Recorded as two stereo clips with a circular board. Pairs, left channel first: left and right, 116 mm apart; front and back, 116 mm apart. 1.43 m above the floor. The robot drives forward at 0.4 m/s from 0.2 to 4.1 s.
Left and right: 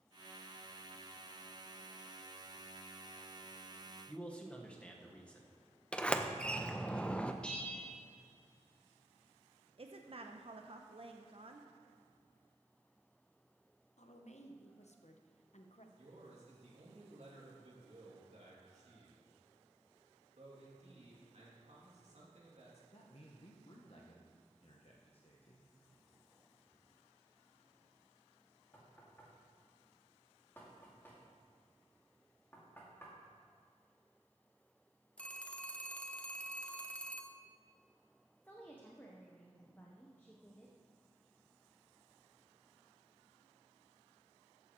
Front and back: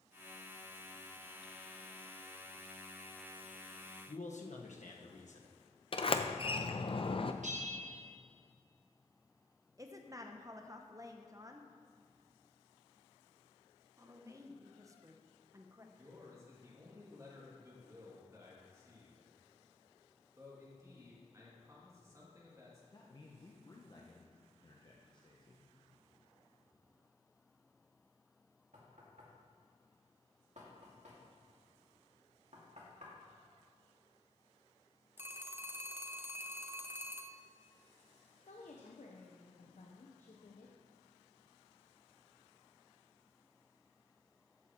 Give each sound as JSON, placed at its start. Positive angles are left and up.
{"t": 4.1, "sound": "a man speaking", "azimuth_deg": 10, "distance_m": 1.4}
{"t": 5.9, "sound": "a sliding door", "azimuth_deg": 10, "distance_m": 0.5}
{"t": 7.4, "sound": "a bell", "azimuth_deg": 170, "distance_m": 1.2}
{"t": 9.8, "sound": "a woman speaking", "azimuth_deg": -120, "distance_m": 0.7}
{"t": 14.0, "sound": "a woman speaking", "azimuth_deg": 115, "distance_m": 0.9}
{"t": 16.0, "sound": "a man speaking", "azimuth_deg": -115, "distance_m": 2.5}
{"t": 22.9, "sound": "a man speaking", "azimuth_deg": 50, "distance_m": 0.9}
{"t": 28.7, "sound": "knocking", "azimuth_deg": 160, "distance_m": 2.5}
{"t": 35.2, "sound": "a phone ringing", "azimuth_deg": 155, "distance_m": 0.6}
{"t": 38.4, "sound": "a woman speaking", "azimuth_deg": 15, "distance_m": 1.0}